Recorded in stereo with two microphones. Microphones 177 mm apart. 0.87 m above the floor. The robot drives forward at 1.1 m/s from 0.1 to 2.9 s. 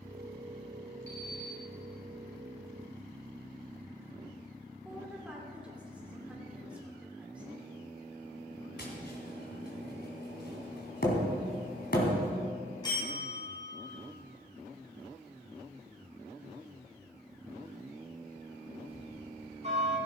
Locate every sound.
1.1 s an alarm clock: 75° left (ahead or behind), 6.5 m
4.8 s a woman speaking: 5° right (ahead or behind), 3 m
8.8 s tapping: 65° left (ahead or behind), 3 m
12.8 s a bell: 25° left (ahead or behind), 6 m
18.9 s a bell: 40° right (ahead or behind), 6 m